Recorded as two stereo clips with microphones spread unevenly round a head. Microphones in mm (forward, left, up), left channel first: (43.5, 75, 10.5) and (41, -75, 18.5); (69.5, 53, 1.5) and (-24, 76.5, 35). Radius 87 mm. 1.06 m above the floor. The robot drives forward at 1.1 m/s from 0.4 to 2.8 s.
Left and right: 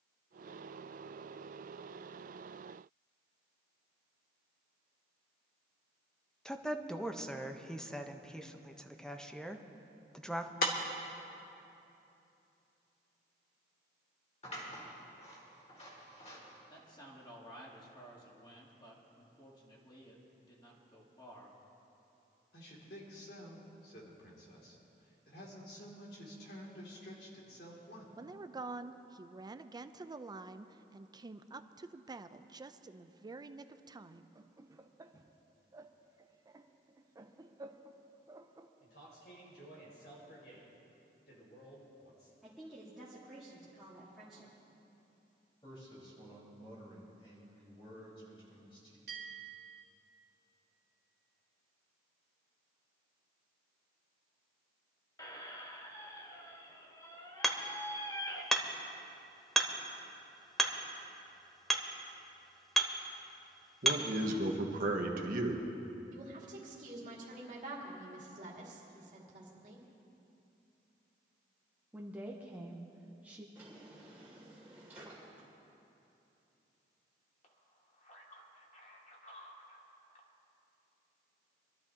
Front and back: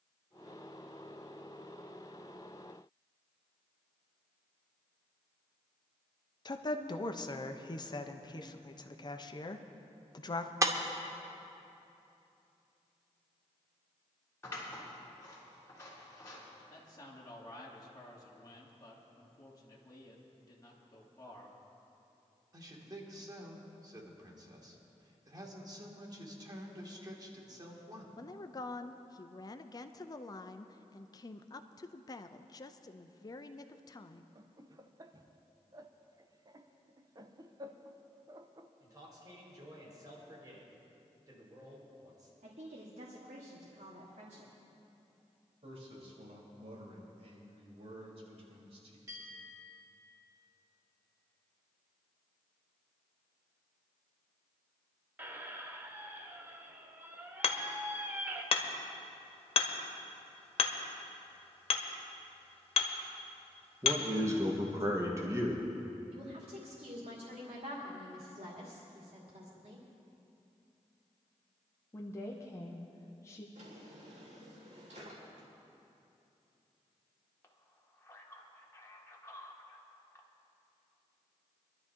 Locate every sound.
6.5 s a woman speaking: 5° left, 1.0 m
10.6 s breaking glass: 125° left, 1.1 m
14.4 s scissors: 45° left, 5 m
16.7 s a man speaking: 30° left, 3 m
22.5 s a man speaking: 115° left, 2.5 m
28.2 s a woman speaking: 30° right, 0.6 m
34.4 s laughter: 140° right, 0.7 m
38.8 s a man speaking: 115° left, 5.5 m
42.4 s a woman speaking: straight behind, 1.8 m
45.6 s a man speaking: 155° left, 4.5 m
49.1 s a bell: 125° right, 1.9 m
55.2 s a squeak: 155° left, 0.8 m
57.4 s hammering: straight ahead, 1.0 m
63.8 s a man speaking: 115° right, 1.4 m
66.1 s a woman speaking: 140° right, 2.5 m
71.9 s a woman speaking: 10° right, 0.9 m
73.5 s a drawer: 170° right, 2.5 m
77.4 s a man speaking: 50° left, 2.5 m